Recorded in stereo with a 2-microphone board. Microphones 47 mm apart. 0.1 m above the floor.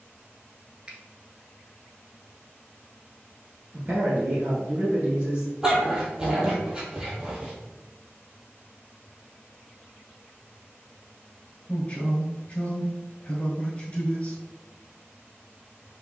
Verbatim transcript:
Apparently, uh, Euripides is Oh, John, John, have I brought you to this?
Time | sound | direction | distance
0.9 | a finger snap | 25° right (ahead or behind) | 1.0 m
3.7 | a man speaking | 35° right (ahead or behind) | 1.5 m
5.6 | a dog barking | 15° right (ahead or behind) | 1.5 m
11.7 | a man speaking | 25° left (ahead or behind) | 1.6 m